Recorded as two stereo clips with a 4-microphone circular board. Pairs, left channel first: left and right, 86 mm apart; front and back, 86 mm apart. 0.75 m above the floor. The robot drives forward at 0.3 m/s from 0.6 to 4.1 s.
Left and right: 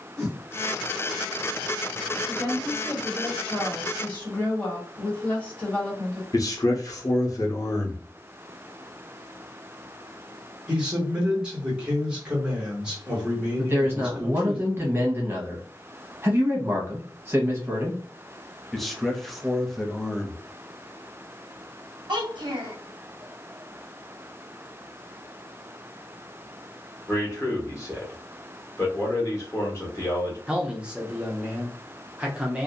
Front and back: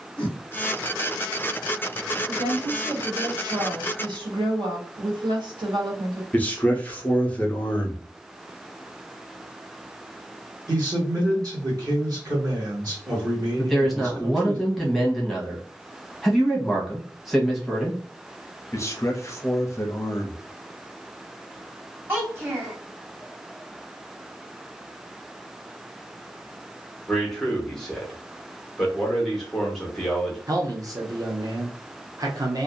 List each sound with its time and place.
0.2 s a whoosh: 5° left, 1.2 m
2.3 s a woman speaking: 145° left, 0.9 m; by 6.2 s 160° left, 1.4 m
6.3 s a man speaking: 65° left, 0.7 m
10.7 s a man speaking: 165° right, 1.5 m
13.6 s a man speaking: 95° right, 1.0 m
18.7 s a man speaking: straight ahead, 0.6 m
22.1 s a child speaking: 120° right, 1.0 m
27.1 s a man speaking: 80° left, 1.1 m
30.5 s a man speaking: 165° right, 0.6 m